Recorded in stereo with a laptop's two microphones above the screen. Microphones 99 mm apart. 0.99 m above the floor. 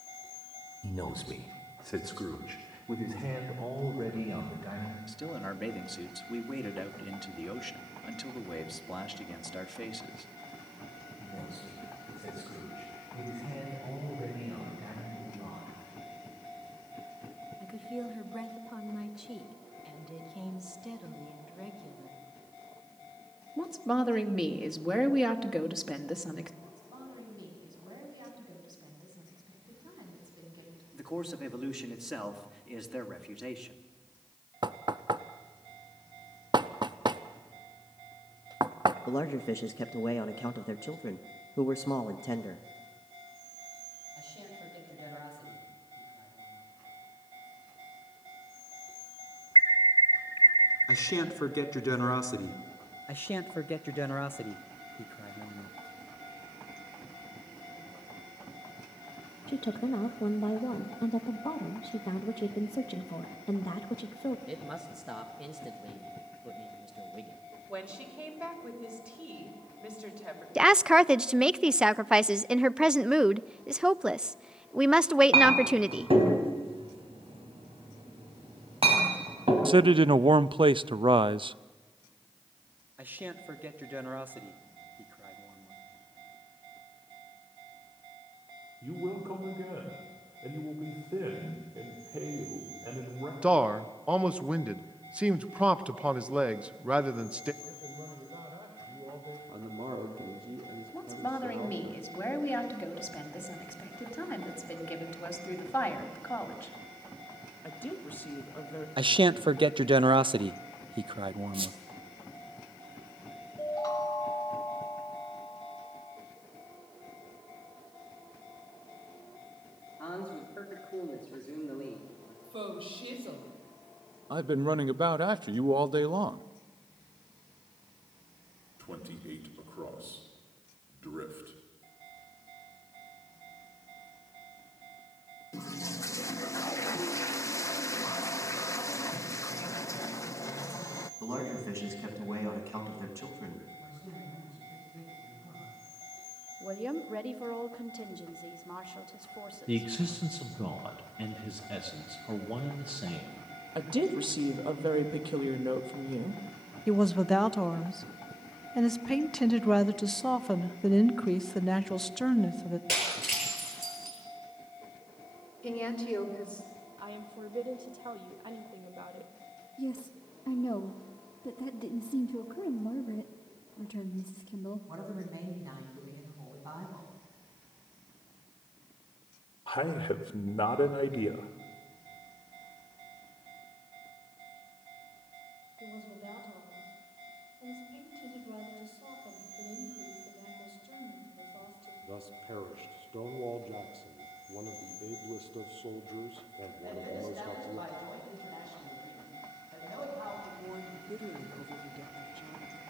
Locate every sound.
0.8 s a man speaking: 30° left (ahead or behind), 1.8 m; by 5.0 s 30° right (ahead or behind), 4.5 m
5.1 s a man speaking: centre (ahead or behind), 2 m
11.2 s a man speaking: 30° right (ahead or behind), 5 m
17.6 s a woman speaking: 5° right (ahead or behind), 1.8 m
23.6 s a woman speaking: 5° right (ahead or behind), 2.5 m
26.6 s a woman speaking: 45° right (ahead or behind), 8.5 m
30.9 s a man speaking: 5° right (ahead or behind), 2.5 m
34.6 s knocking: 50° right (ahead or behind), 0.6 m
39.1 s a man speaking: 30° left (ahead or behind), 1.0 m
44.1 s a man speaking: 45° right (ahead or behind), 7 m
49.5 s an alarm: 55° left (ahead or behind), 1.2 m
50.9 s a man speaking: 30° left (ahead or behind), 2 m
53.1 s a man speaking: 20° left (ahead or behind), 0.5 m
59.5 s a woman speaking: 40° left (ahead or behind), 1.0 m
64.5 s a man speaking: 5° right (ahead or behind), 1.3 m
67.7 s a woman speaking: 10° right (ahead or behind), 5 m
70.5 s a woman speaking: 10° right (ahead or behind), 0.5 m
75.3 s a clink: 70° right (ahead or behind), 4.5 m
79.7 s a man speaking: 60° right (ahead or behind), 0.5 m
83.0 s a man speaking: 20° right (ahead or behind), 1.8 m
88.8 s a man speaking: 30° right (ahead or behind), 2.5 m
93.4 s a man speaking: 10° right (ahead or behind), 0.7 m
97.6 s a man speaking: 50° right (ahead or behind), 4 m
99.5 s a man speaking: 65° right (ahead or behind), 2.5 m
100.9 s a woman speaking: 15° left (ahead or behind), 3 m
107.6 s a woman speaking: 20° left (ahead or behind), 1.4 m
109.0 s a man speaking: 55° right (ahead or behind), 0.5 m
111.5 s a squeak: 60° right (ahead or behind), 0.9 m
113.6 s a chime: 40° left (ahead or behind), 1.0 m
120.0 s a man speaking: 15° left (ahead or behind), 2.5 m
122.4 s a woman speaking: 65° right (ahead or behind), 6 m
124.3 s a man speaking: 50° right (ahead or behind), 0.7 m
128.8 s a man speaking: 25° right (ahead or behind), 3 m
135.5 s a toilet flushing: 30° left (ahead or behind), 0.6 m
141.2 s a man speaking: 30° right (ahead or behind), 6.5 m
143.8 s a man speaking: 25° right (ahead or behind), 6.5 m
146.6 s a woman speaking: 10° right (ahead or behind), 1.2 m
149.7 s a man speaking: 10° right (ahead or behind), 1.3 m
153.8 s a woman speaking: 55° right (ahead or behind), 1.5 m
156.9 s a woman speaking: 5° left (ahead or behind), 0.7 m
162.9 s breaking glass: centre (ahead or behind), 8 m
165.6 s a woman speaking: 10° left (ahead or behind), 3 m
167.0 s a woman speaking: 50° right (ahead or behind), 1.6 m
169.8 s a woman speaking: 30° left (ahead or behind), 1.4 m
174.9 s a woman speaking: 35° right (ahead or behind), 7.5 m
179.7 s a man speaking: 50° left (ahead or behind), 1.2 m
185.8 s a woman speaking: 80° right, 5 m
192.0 s a man speaking: 80° right, 2.5 m
196.8 s a man speaking: 40° right (ahead or behind), 9 m
200.4 s a woman speaking: 55° right (ahead or behind), 2.5 m